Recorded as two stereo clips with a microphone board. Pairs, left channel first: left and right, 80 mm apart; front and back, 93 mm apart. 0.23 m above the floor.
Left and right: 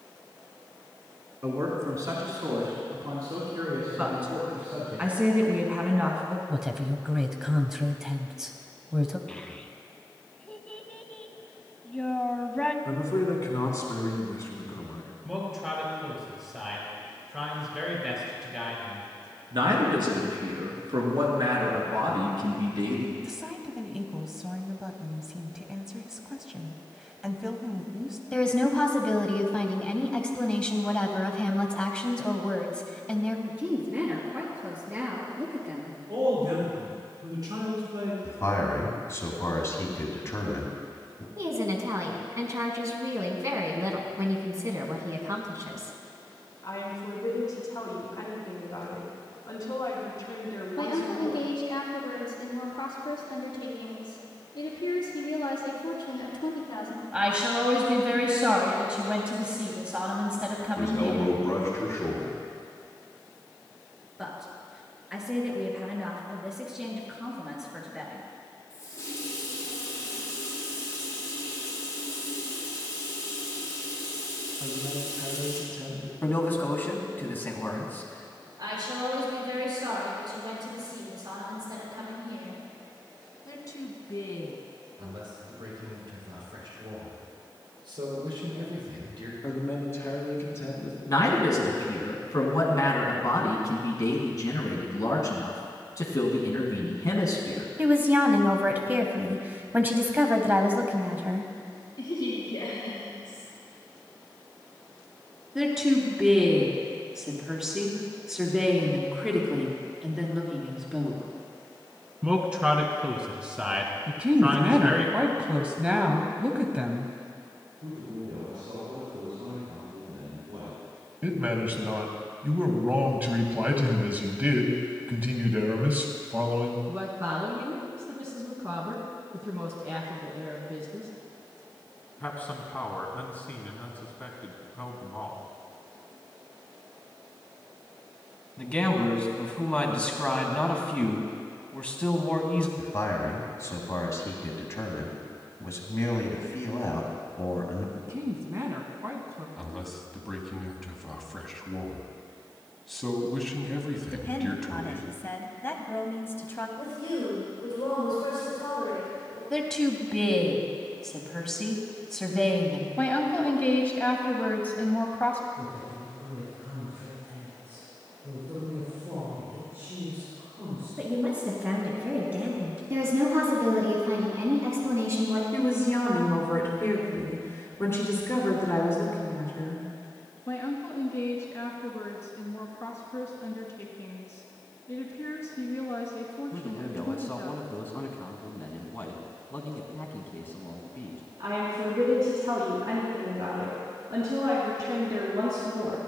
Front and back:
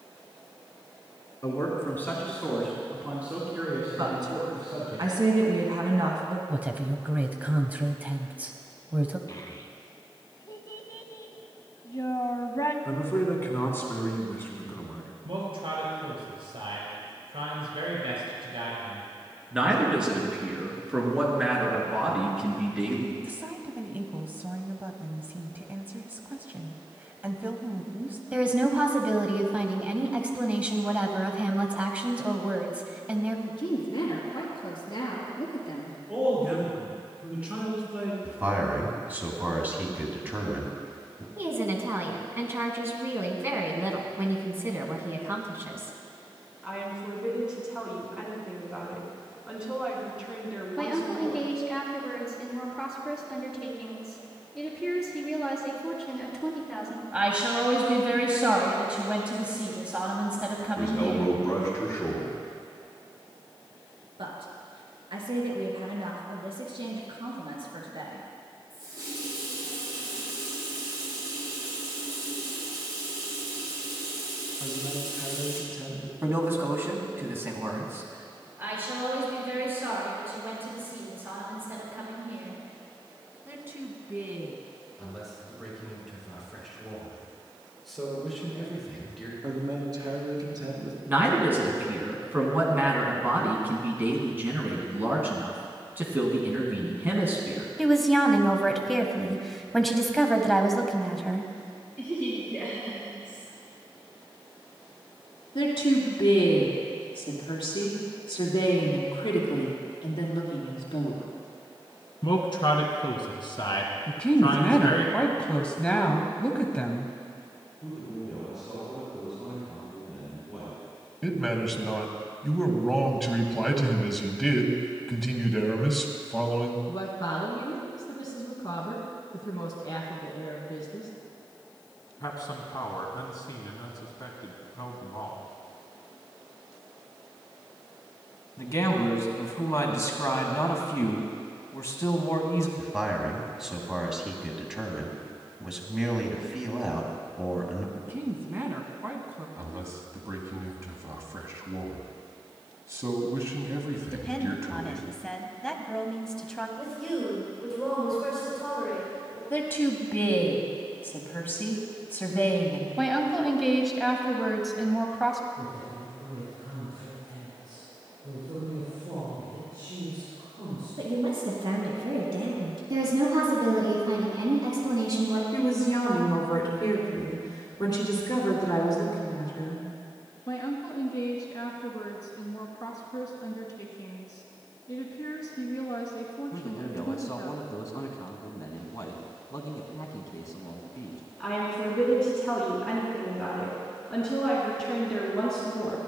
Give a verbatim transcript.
A work from such a source, upon so curious and important a subject. I say that we have had enough of whatever your great contra attempts. Wyrtle? You're right. I'm afraid I cannot spare you, Mister Montgomery. Moog trotted close to his side, trying his very best to guide him. Neither does it appear from what matter a body can be daily. The sight of an eagle soaring above them seemed to answer his question, and filled him with news. There is no possibility of finding any explanation whatever of Hamlet's actions or words, and their king's men are quite close now. Look at them. All gentlemen, for the child's way. Fiery, so far as he could determine. He is an Italian, and charges really very little when you consider what he accomplishes. I am forbidden to tell you anything about it, until I return there once more. My uncle engaged afterwards in more prosperous undertakings. It appears he realized a fortune of twenty thousand. I shall always be very sorry that you went to the sea this autumn instead of coming here. His elbow brushed her shoulder. But I say that we have had enough of this exchange of compliments for today. From Nova Scotia to the Saint Lawrence. I shall always be very sorry that you went to the sea this autumn instead of coming here. They're too big. Unless breaking into fresh water. So wishing everything, dear. Are the men entirely content with? Neither does it appear from what matter a body can be daily generated large enough to fill the intervening hemisphere. She was yawning over it fearfully when she discovered that I was looking at her. They're too big, said Percy, surveying them critically and then looking at his bow. Moog trotted close at his side. The king's men are quite close now. Look at them. It matters not. You were wrong to reply to him as you did, continued Aramis, following. Do I follow you? said Missus Micawber, with her most affable air of business. Perhaps some power, unseen and unsuspected, held them all. The gamblers, of whom I descried not a few, were still more easily. Firing, so far as he could determine, was merely to feel out, or an. The king's men are quite close. Unless the breaking out of a fresh war. So wishing everything, dear Tony. He said, that girl means to trot with you, with Rome was first to tolerate. They're too big, said Percy, surveying him. My uncle engaged afterwards in more prosperous. But you must have found it very damaged. There is no possibility of finding any explanation what. She was yawning over it fearfully when she discovered that I was looking at her. My uncle engaged afterwards in more prosperous undertakings. It appears he realized a fortune. Through the window, I saw one of those unaccountable men in white lugging a packing case along the beach. I am forbidden to tell you anything about it until I return there once more.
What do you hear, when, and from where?
1.4 s a man speaking: 45° right, 3 m; by 5.0 s 140° right, 4.5 m
4.0 s a woman speaking: 160° right, 2.0 m
6.5 s a woman speaking: 160° right, 1.0 m
9.3 s a child speaking: 20° left, 1.0 m
12.8 s a man speaking: 60° left, 2.5 m
15.2 s a man speaking: 175° right, 5.5 m
19.5 s a man speaking: 100° right, 3 m
23.2 s a woman speaking: 165° right, 1.0 m
28.3 s a woman speaking: 140° left, 1.2 m
33.5 s a woman speaking: 25° right, 3.5 m
36.1 s a man speaking: 105° right, 3.5 m
38.2 s a man speaking: 120° left, 2 m
41.4 s a woman speaking: 125° right, 1.9 m
46.6 s a woman speaking: 105° left, 2.5 m
50.8 s a woman speaking: 90° left, 4 m
57.1 s a woman speaking: 135° right, 1.6 m
60.8 s a man speaking: 60° left, 2.5 m
64.2 s a woman speaking: 175° right, 3 m
68.7 s a running tap: 140° left, 5 m
74.6 s a man speaking: 75° right, 1.9 m
76.2 s a man speaking: 135° left, 1.9 m
78.6 s a woman speaking: 115° right, 5 m
83.5 s a woman speaking: 115° left, 1.7 m
85.0 s a man speaking: 90° right, 5.5 m
89.4 s a man speaking: 145° left, 3.5 m
91.1 s a man speaking: 115° left, 1.9 m
97.8 s a woman speaking: 85° right, 1.1 m
102.0 s a woman speaking: 100° left, 4 m
105.5 s a woman speaking: 5° right, 3 m
112.2 s a man speaking: 15° right, 2.0 m
114.1 s a woman speaking: 50° right, 0.9 m
117.8 s a man speaking: 95° right, 5 m
121.2 s a man speaking: 85° right, 1.3 m
126.9 s a woman speaking: 40° right, 1.9 m
132.2 s a man speaking: 25° left, 2.0 m
138.6 s a man speaking: 25° left, 1.6 m
142.8 s a man speaking: 100° left, 1.9 m
147.9 s a woman speaking: 125° right, 1.8 m
149.6 s a man speaking: 175° left, 1.7 m
154.1 s a woman speaking: 75° left, 1.2 m
156.8 s a woman speaking: 85° left, 4.5 m
159.5 s a woman speaking: 15° left, 1.6 m
163.0 s a woman speaking: 90° left, 1.5 m
165.6 s a woman speaking: 145° right, 5 m
171.0 s a woman speaking: 160° right, 3 m
172.9 s a woman speaking: 140° right, 4 m
175.5 s a woman speaking: 40° left, 3 m
180.5 s a woman speaking: 40° left, 2.5 m
186.5 s a man speaking: 35° left, 1.9 m
191.4 s a woman speaking: 80° right, 2.5 m